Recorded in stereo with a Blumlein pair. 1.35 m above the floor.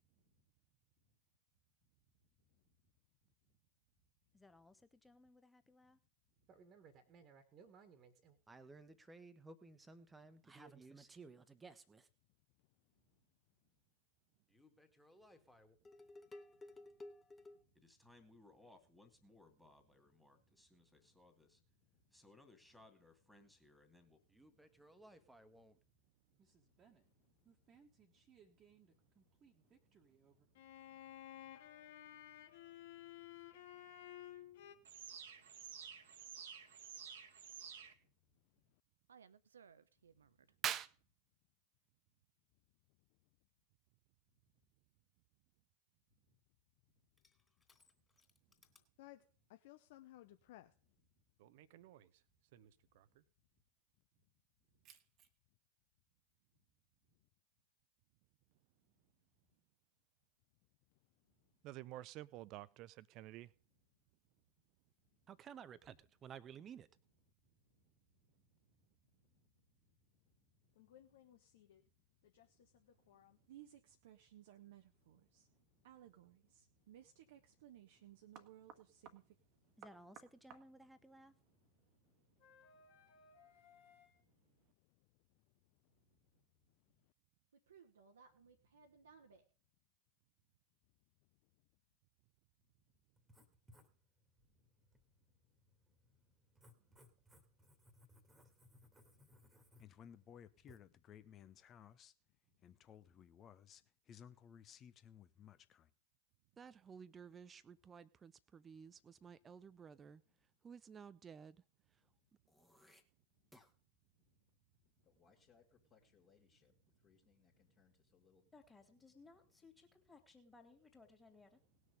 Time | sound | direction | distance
4.3 | a woman speaking | 10° left | 1.1 m
6.5 | a man speaking | 30° right | 1.8 m
8.5 | a man speaking | 10° right | 1.4 m
10.4 | a man speaking | 10° right | 1.3 m
14.5 | a man speaking | 5° left | 2 m
15.8 | dishes clattering | 15° left | 1.1 m
17.8 | a man speaking | straight ahead | 2.5 m
24.3 | a man speaking | 5° right | 1.5 m
26.4 | a woman speaking | 25° right | 1.6 m
30.6 | a violin | 55° left | 1.1 m
34.9 | an alarm | 60° right | 1.5 m
39.1 | a woman speaking | 70° right | 0.9 m
40.6 | a clap | 30° right | 0.6 m
47.2 | crushing | 15° left | 3 m
49.0 | a woman speaking | 50° left | 0.7 m
51.4 | a man speaking | 50° right | 0.9 m
54.9 | keys jangling | 35° right | 1.3 m
61.6 | a man speaking | 40° right | 0.5 m
65.3 | a man speaking | 25° right | 0.9 m
70.8 | a woman speaking | 55° left | 1.3 m
73.5 | a woman speaking | 55° right | 1.0 m
78.3 | knocking | 35° right | 1.4 m
79.8 | a woman speaking | straight ahead | 1.2 m
82.4 | a flute | 50° left | 2 m
87.5 | a woman speaking | 70° right | 1.3 m
93.2 | writing | 10° right | 2 m
99.8 | a man speaking | 30° left | 0.9 m
106.6 | a woman speaking | 20° right | 0.5 m
112.5 | throat clearing | 5° left | 1.5 m
115.0 | a man speaking | 30° left | 2.5 m
118.5 | a woman speaking | 10° left | 2.5 m